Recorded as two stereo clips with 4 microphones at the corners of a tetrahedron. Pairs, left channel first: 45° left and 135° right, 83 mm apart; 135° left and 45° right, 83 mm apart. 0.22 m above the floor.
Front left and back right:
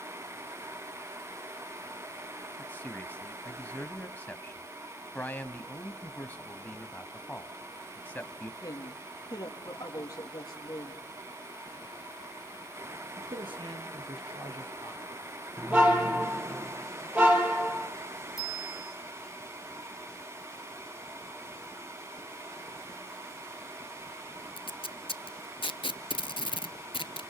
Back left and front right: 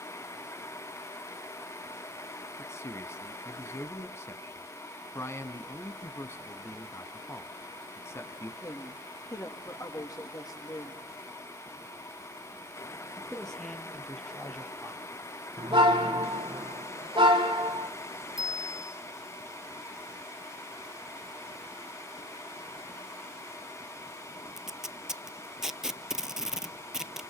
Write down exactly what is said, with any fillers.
But seriously, I deserve an exception, for I am the only conversable being about the hall, except you. Then put up for others at less room. He put his hand into his trouser pocket.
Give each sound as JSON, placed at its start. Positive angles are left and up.
{"t": 2.6, "sound": "a man speaking", "azimuth_deg": 100, "distance_m": 1.7}
{"t": 8.6, "sound": "a woman speaking", "azimuth_deg": 90, "distance_m": 6.0}
{"t": 13.2, "sound": "a man speaking", "azimuth_deg": -140, "distance_m": 4.5}
{"t": 15.6, "sound": "a car horn", "azimuth_deg": -70, "distance_m": 3.5}
{"t": 18.4, "sound": "a bicycle bell", "azimuth_deg": 90, "distance_m": 5.0}
{"t": 24.6, "sound": "tape being pulled", "azimuth_deg": 40, "distance_m": 0.7}